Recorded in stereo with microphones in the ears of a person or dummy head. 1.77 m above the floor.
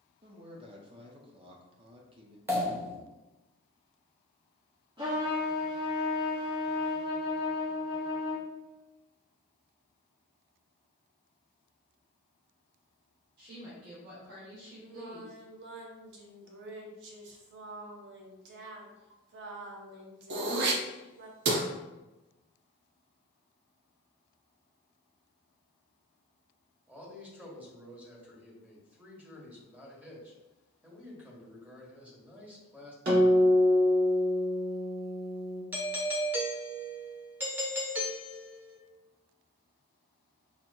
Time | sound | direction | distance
0.2 | a man speaking | 30° right (ahead or behind) | 0.7 m
2.5 | a pop | 10° right (ahead or behind) | 0.8 m
5.0 | a trumpet | 20° right (ahead or behind) | 1.1 m
13.4 | a woman speaking | 50° right (ahead or behind) | 1.9 m
14.8 | singing | 65° right (ahead or behind) | 0.7 m
20.3 | throat clearing | 70° right (ahead or behind) | 0.7 m
26.9 | a man speaking | 10° right (ahead or behind) | 1.4 m
33.0 | a guitar | 55° right (ahead or behind) | 2 m
35.7 | a doorbell | 15° right (ahead or behind) | 0.6 m